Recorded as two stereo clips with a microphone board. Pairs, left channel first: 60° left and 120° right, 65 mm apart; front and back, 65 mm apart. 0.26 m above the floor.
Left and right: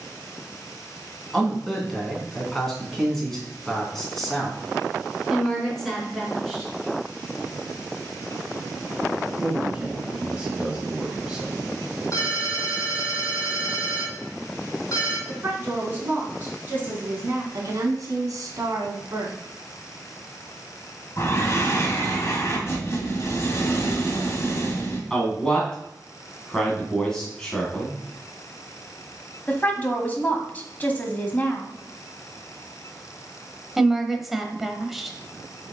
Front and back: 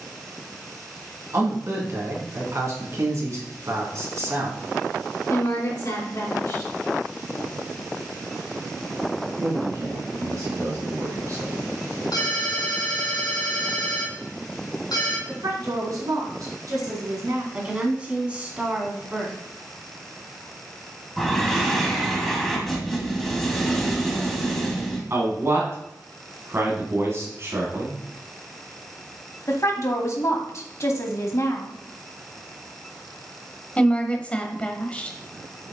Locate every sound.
1.3 s a man speaking: 145° left, 2.5 m
5.3 s a woman speaking: 25° right, 4 m
9.4 s a man speaking: 175° left, 1.7 m
12.1 s a ringtone: 20° left, 3.5 m
15.3 s a woman speaking: 175° right, 2.5 m
17.5 s a woman speaking: 110° right, 2 m
21.2 s breathing: 85° left, 1.7 m
25.1 s a man speaking: 140° left, 1.9 m
29.5 s a woman speaking: 5° left, 1.4 m
33.8 s a woman speaking: 40° right, 0.9 m